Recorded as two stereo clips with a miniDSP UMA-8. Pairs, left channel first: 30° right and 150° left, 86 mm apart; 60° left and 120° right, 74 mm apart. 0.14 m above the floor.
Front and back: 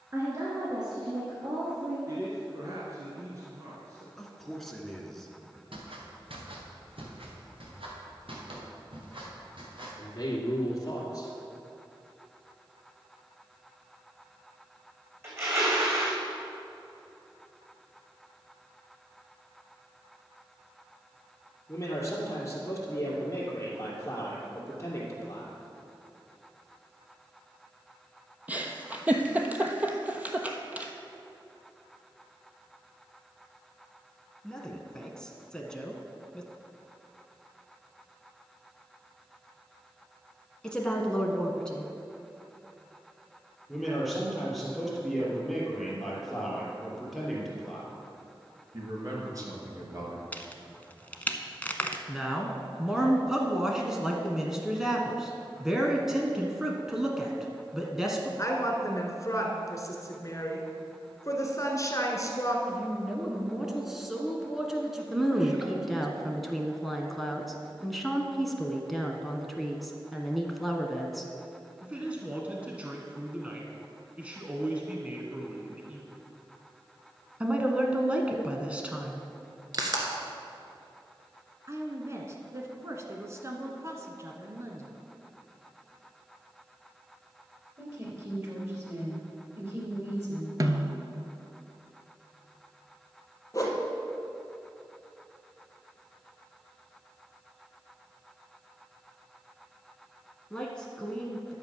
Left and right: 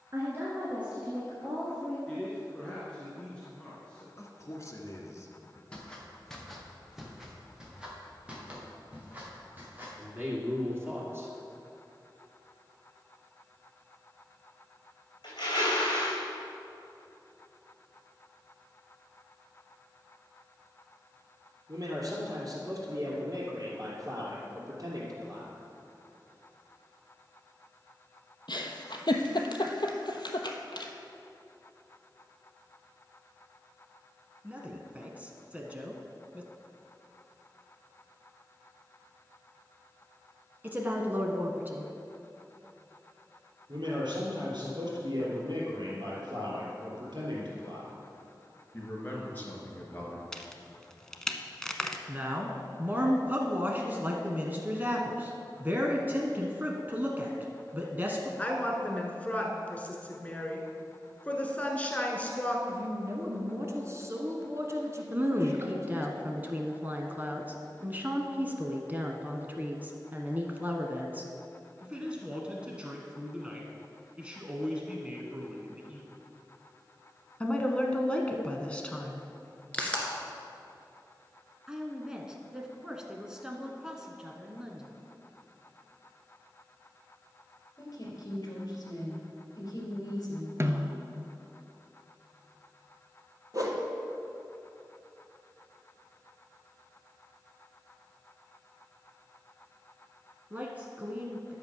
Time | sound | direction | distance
0.1 | a woman speaking | 155° right | 1.7 m
2.1 | a man speaking | 130° left | 1.9 m
4.2 | a man speaking | 55° left | 1.4 m
5.7 | footsteps | 140° left | 2.5 m
10.0 | a man speaking | 65° right | 2.5 m
15.2 | crushing | 90° left | 3 m
21.7 | a man speaking | 90° right | 2.5 m
28.5 | a giggle | 75° left | 1.0 m
34.4 | a man speaking | 95° right | 1.2 m
40.6 | a woman speaking | 95° right | 1.2 m
43.7 | a man speaking | 120° right | 3.5 m
48.7 | a man speaking | 120° left | 2.5 m
50.3 | a crack | 10° right | 0.7 m
52.1 | a man speaking | 135° right | 1.1 m
58.4 | a woman speaking | 5° right | 1.5 m
62.7 | a woman speaking | 125° right | 1.6 m
65.1 | a woman speaking | 120° right | 1.1 m
71.8 | a man speaking | 165° right | 1.2 m
77.4 | a woman speaking | 105° left | 1.1 m
79.7 | a pop | 130° left | 1.7 m
81.7 | a woman speaking | 165° left | 1.2 m
87.8 | a woman speaking | 95° left | 3 m
90.6 | a snare drum | 170° right | 0.7 m
93.5 | a whoosh | 80° right | 1.7 m
100.5 | a woman speaking | 95° right | 1.1 m